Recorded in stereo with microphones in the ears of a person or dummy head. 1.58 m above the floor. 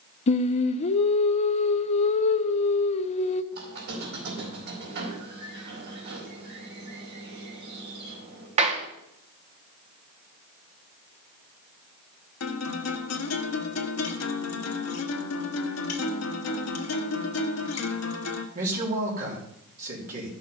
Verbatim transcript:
Mister Welcome, said Kate.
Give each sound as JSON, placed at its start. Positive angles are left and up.
{"t": 0.3, "sound": "singing", "side_deg": 30, "distance_m": 0.5}
{"t": 3.5, "sound": "a squeak", "side_deg": -60, "distance_m": 4.5}
{"t": 8.6, "sound": "a clap", "side_deg": -40, "distance_m": 1.3}
{"t": 12.4, "sound": "a guitar", "side_deg": 80, "distance_m": 1.4}
{"t": 18.6, "sound": "a man speaking", "side_deg": -50, "distance_m": 3.0}